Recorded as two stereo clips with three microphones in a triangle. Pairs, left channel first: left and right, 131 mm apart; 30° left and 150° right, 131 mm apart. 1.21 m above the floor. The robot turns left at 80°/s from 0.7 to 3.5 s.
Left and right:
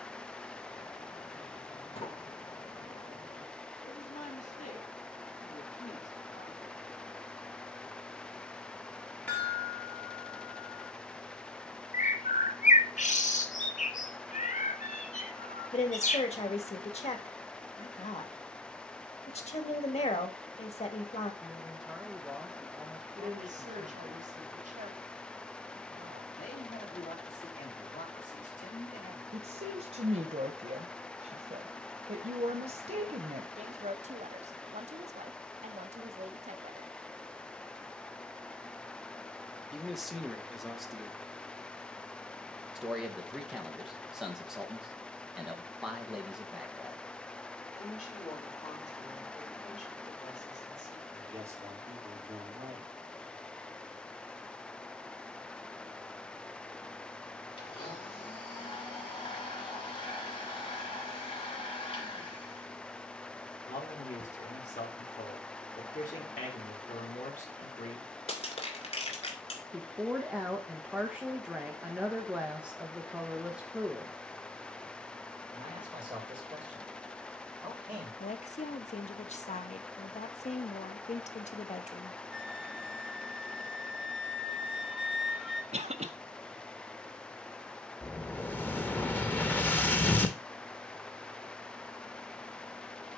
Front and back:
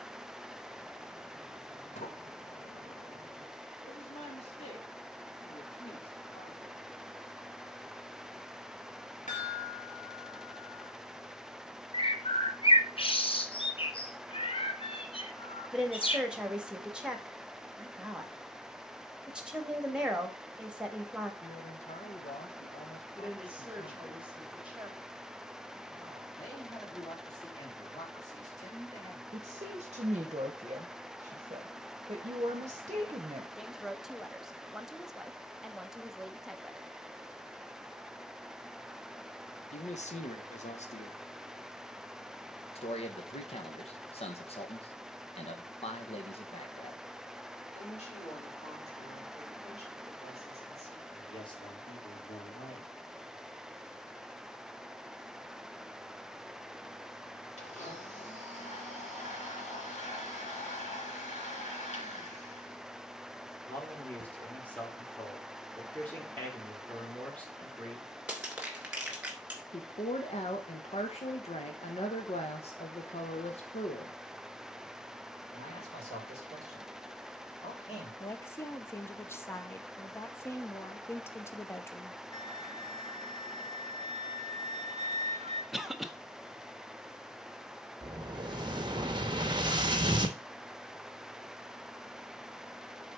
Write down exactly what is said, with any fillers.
But in the search, I received a check. Oh, God. Which killed me with a marrow and set me flat. But in the search, I received a check. They have bureaucracy and bureaucracies tend to have. It seems to me, Dorothea, she said, that you are mistaken there. James wrote two letters, one to his wife and one to his lady typewriter. Even the scenery is austere. Story of the three calendars, sons of sultans, and of five ladies of Baghdad. And when she wore the palms below, they quenched their voices and said, yes, thy people have done right. Long unused to have self-control, the piercing agony of remorse and grief. He poured out and partially drank another glass of the colorless fluid. And I asked myself this question. How came? Alexey Alexandrovich sighed, and without saying more, limped into the bedroom.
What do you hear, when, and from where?
1.9 s a sliding door: 55° left, 2.0 m; by 4.8 s 70° right, 2.0 m
3.8 s a woman speaking: 70° left, 2.5 m
9.3 s a chime: 15° left, 2.5 m
11.9 s a bird: 75° left, 0.8 m
15.7 s a woman speaking: 125° left, 1.6 m
21.4 s a man speaking: 5° right, 1.3 m
23.1 s a woman speaking: 70° right, 2.5 m
26.4 s a man speaking: 85° left, 3.5 m
29.3 s a woman speaking: 110° right, 1.0 m
33.6 s a woman speaking: 65° right, 0.8 m
39.7 s a man speaking: straight ahead, 1.2 m
42.8 s a man speaking: 5° right, 1.4 m
47.7 s a woman speaking: 70° left, 4 m
51.1 s a man speaking: 25° right, 2.5 m
57.6 s a blender: 50° left, 3 m
63.7 s a man speaking: 110° left, 2 m
68.3 s crushing: 130° left, 2.5 m
69.7 s a woman speaking: 10° right, 1.0 m
75.5 s a man speaking: 15° right, 3.5 m
78.2 s a woman speaking: 95° left, 0.8 m
82.3 s a flute: 175° right, 0.7 m
85.7 s a cough: 60° right, 0.9 m
88.0 s an explosion: 165° left, 0.8 m